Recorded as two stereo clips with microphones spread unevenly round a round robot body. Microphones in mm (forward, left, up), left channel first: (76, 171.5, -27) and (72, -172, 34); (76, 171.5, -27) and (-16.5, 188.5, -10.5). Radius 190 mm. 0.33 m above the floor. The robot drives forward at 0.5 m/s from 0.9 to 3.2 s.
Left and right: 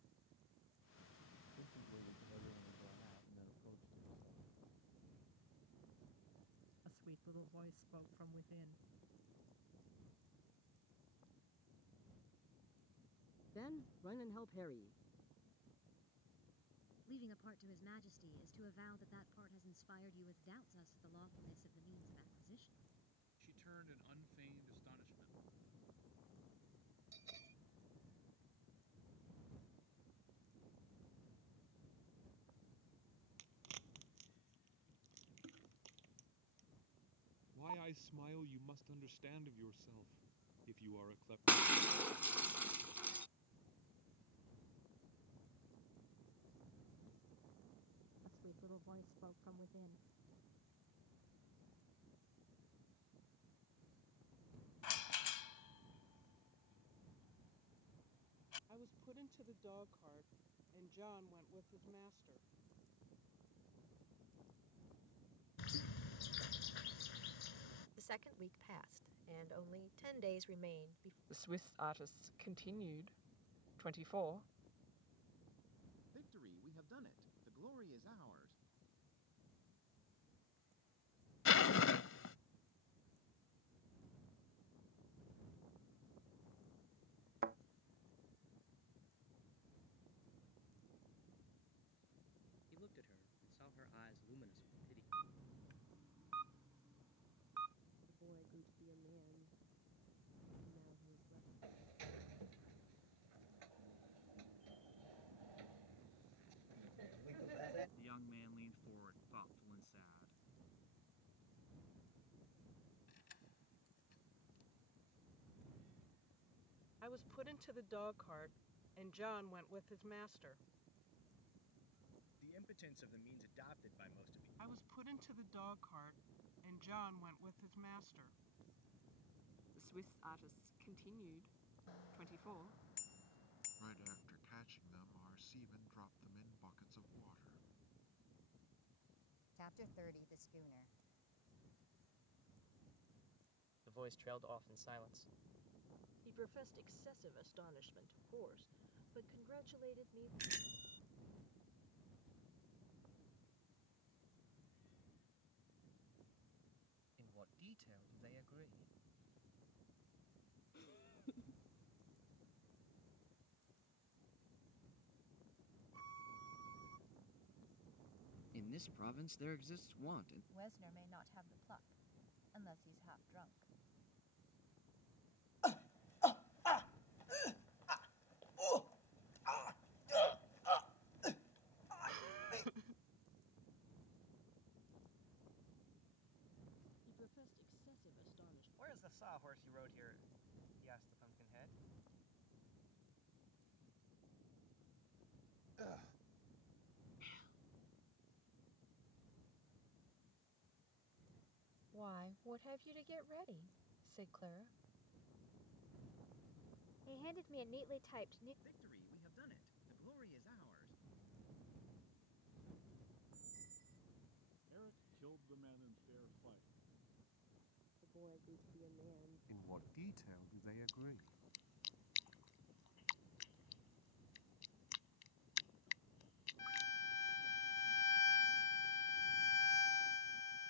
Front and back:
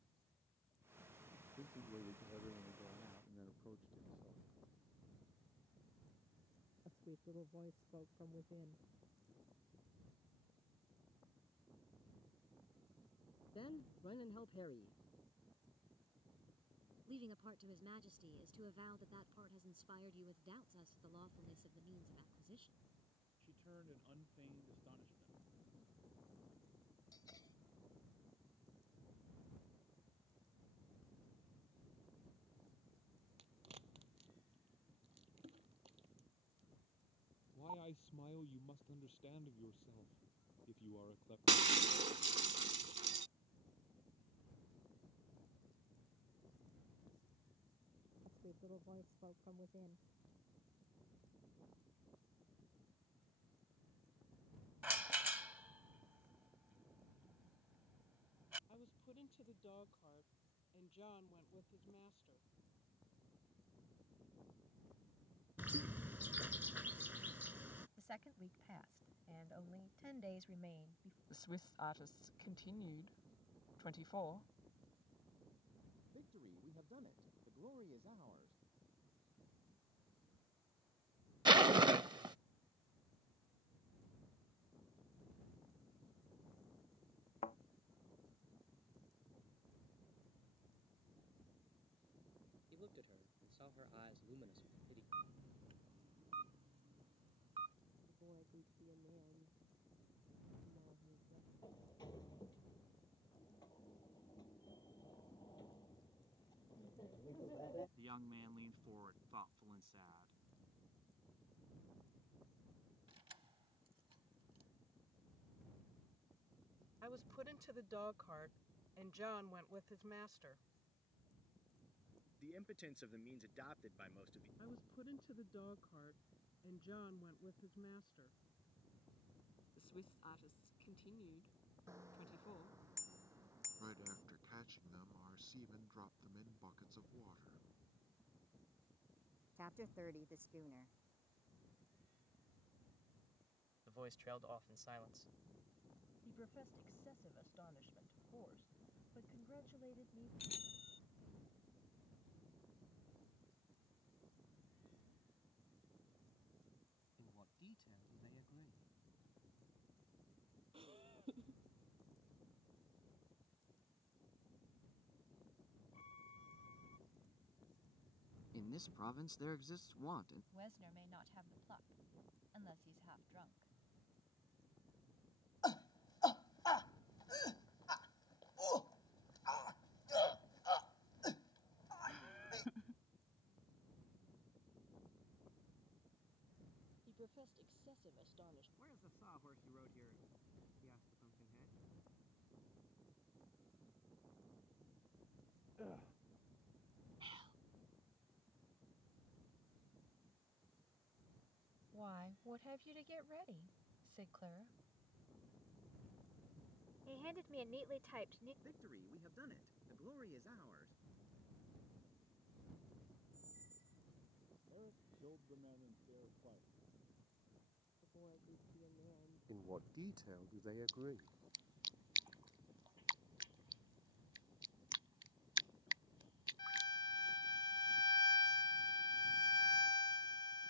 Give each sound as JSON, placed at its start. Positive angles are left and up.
{"t": 1.6, "sound": "a man speaking", "azimuth_deg": 90}
{"t": 6.8, "sound": "a woman speaking", "azimuth_deg": -125}
{"t": 13.6, "sound": "a man speaking", "azimuth_deg": 10}
{"t": 17.1, "sound": "a woman speaking", "azimuth_deg": 150}
{"t": 23.4, "sound": "a man speaking", "azimuth_deg": -135}
{"t": 27.1, "sound": "a bell", "azimuth_deg": -5}
{"t": 33.4, "sound": "a crack", "azimuth_deg": -150}
{"t": 37.5, "sound": "a man speaking", "azimuth_deg": -50}
{"t": 41.5, "sound": "breaking glass", "azimuth_deg": 180}
{"t": 48.2, "sound": "a woman speaking", "azimuth_deg": -145}
{"t": 54.8, "sound": "a rattle", "azimuth_deg": 95}
{"t": 58.7, "sound": "a woman speaking", "azimuth_deg": -10}
{"t": 65.6, "sound": "a bird", "azimuth_deg": 100}
{"t": 68.0, "sound": "a woman speaking", "azimuth_deg": -115}
{"t": 71.3, "sound": "a woman speaking", "azimuth_deg": -5}
{"t": 76.1, "sound": "a man speaking", "azimuth_deg": -150}
{"t": 81.5, "sound": "a zipper", "azimuth_deg": 130}
{"t": 87.4, "sound": "a thud", "azimuth_deg": -30}
{"t": 92.7, "sound": "a man speaking", "azimuth_deg": 155}
{"t": 95.1, "sound": "a camera shutter", "azimuth_deg": -175}
{"t": 98.1, "sound": "a woman speaking", "azimuth_deg": -155}
{"t": 101.6, "sound": "a sliding door", "azimuth_deg": -85}
{"t": 108.0, "sound": "a woman speaking", "azimuth_deg": 145}
{"t": 113.1, "sound": "keys jangling", "azimuth_deg": 150}
{"t": 117.0, "sound": "a woman speaking", "azimuth_deg": 160}
{"t": 122.4, "sound": "a man speaking", "azimuth_deg": 90}
{"t": 124.6, "sound": "a woman speaking", "azimuth_deg": -70}
{"t": 129.8, "sound": "a woman speaking", "azimuth_deg": -5}
{"t": 131.9, "sound": "a bicycle bell", "azimuth_deg": 110}
{"t": 133.8, "sound": "a man speaking", "azimuth_deg": 130}
{"t": 139.6, "sound": "a woman speaking", "azimuth_deg": 100}
{"t": 143.9, "sound": "a man speaking", "azimuth_deg": -175}
{"t": 146.2, "sound": "a woman speaking", "azimuth_deg": -65}
{"t": 150.4, "sound": "a bicycle bell", "azimuth_deg": -40}
{"t": 157.2, "sound": "a man speaking", "azimuth_deg": -35}
{"t": 160.7, "sound": "laughter", "azimuth_deg": 155}
{"t": 165.9, "sound": "a violin", "azimuth_deg": -40}
{"t": 168.5, "sound": "a man speaking", "azimuth_deg": 30}
{"t": 170.5, "sound": "a woman speaking", "azimuth_deg": 180}
{"t": 175.6, "sound": "a shout", "azimuth_deg": 15}
{"t": 182.1, "sound": "laughter", "azimuth_deg": -100}
{"t": 187.1, "sound": "a woman speaking", "azimuth_deg": 150}
{"t": 188.8, "sound": "a man speaking", "azimuth_deg": -85}
{"t": 195.8, "sound": "a gasp", "azimuth_deg": -105}
{"t": 197.2, "sound": "whispering", "azimuth_deg": 150}
{"t": 201.9, "sound": "a woman speaking", "azimuth_deg": -175}
{"t": 207.1, "sound": "a woman speaking", "azimuth_deg": 110}
{"t": 208.6, "sound": "a man speaking", "azimuth_deg": 110}
{"t": 213.3, "sound": "a squeak", "azimuth_deg": -130}
{"t": 214.7, "sound": "a man speaking", "azimuth_deg": -145}
{"t": 218.0, "sound": "a woman speaking", "azimuth_deg": -20}
{"t": 219.5, "sound": "a man speaking", "azimuth_deg": 130}
{"t": 220.9, "sound": "a splash", "azimuth_deg": 130}
{"t": 226.6, "sound": "a violin", "azimuth_deg": 15}